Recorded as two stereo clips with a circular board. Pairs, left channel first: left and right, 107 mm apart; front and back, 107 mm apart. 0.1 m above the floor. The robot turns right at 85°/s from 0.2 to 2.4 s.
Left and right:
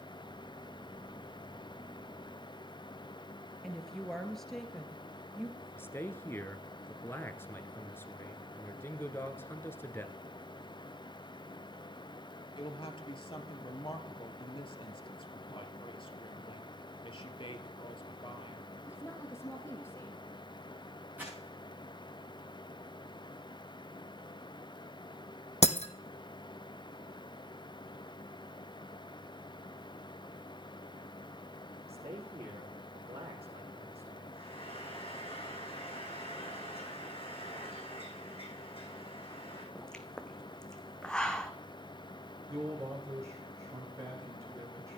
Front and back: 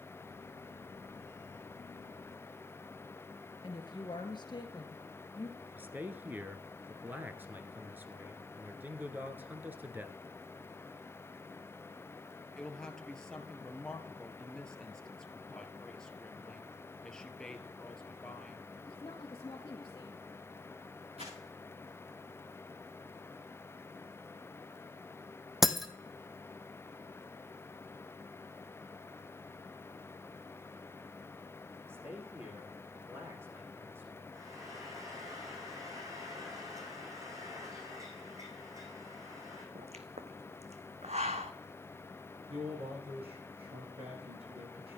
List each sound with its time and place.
3.6 s a woman speaking: 5° left, 1.5 m
5.6 s a man speaking: 130° left, 1.1 m
12.6 s a woman speaking: 80° left, 1.6 m
18.9 s a woman speaking: 40° left, 1.6 m
21.2 s crumpling: 165° right, 8 m
25.6 s breaking glass: 90° left, 1.1 m
31.7 s a man speaking: 115° right, 5 m
34.3 s frying: 120° left, 4 m
39.8 s a pop: 175° left, 1.3 m
42.5 s a man speaking: 155° right, 5 m